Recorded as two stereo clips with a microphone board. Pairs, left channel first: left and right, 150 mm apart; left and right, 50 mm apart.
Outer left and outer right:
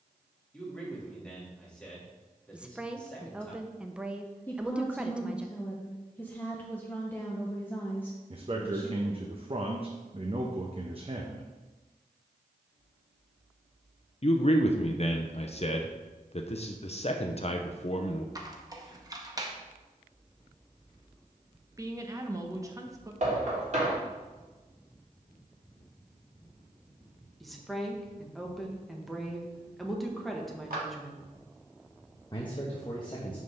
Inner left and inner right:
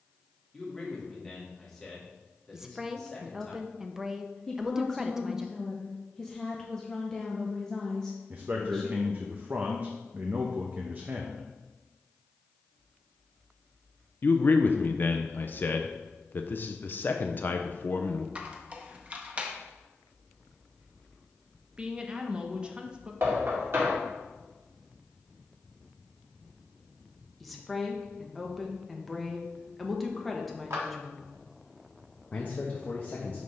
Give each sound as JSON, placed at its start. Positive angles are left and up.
{"t": 0.5, "sound": "a man speaking", "side_deg": 10, "distance_m": 2.0}
{"t": 2.5, "sound": "a woman speaking", "side_deg": -10, "distance_m": 0.7}
{"t": 4.5, "sound": "a woman speaking", "side_deg": 10, "distance_m": 0.8}
{"t": 8.3, "sound": "a man speaking", "side_deg": -40, "distance_m": 0.7}
{"t": 14.2, "sound": "a man speaking", "side_deg": 45, "distance_m": 0.5}
{"t": 18.4, "sound": "a squeak", "side_deg": -25, "distance_m": 0.9}
{"t": 21.8, "sound": "a woman speaking", "side_deg": -20, "distance_m": 0.8}
{"t": 23.2, "sound": "knocking", "side_deg": -55, "distance_m": 3.0}
{"t": 27.4, "sound": "a woman speaking", "side_deg": 0, "distance_m": 1.1}
{"t": 30.7, "sound": "a clap", "side_deg": -70, "distance_m": 1.7}
{"t": 32.3, "sound": "a man speaking", "side_deg": 30, "distance_m": 1.1}